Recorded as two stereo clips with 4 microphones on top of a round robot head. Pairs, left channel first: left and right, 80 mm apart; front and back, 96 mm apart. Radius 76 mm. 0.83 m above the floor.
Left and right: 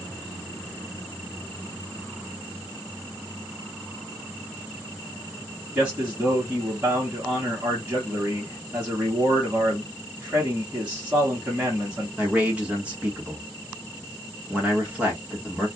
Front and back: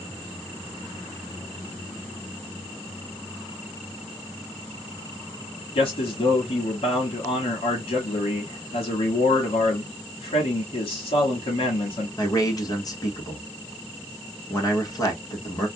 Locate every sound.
5.8 s a man speaking: 15° right, 1.4 m
12.2 s a man speaking: 20° right, 1.3 m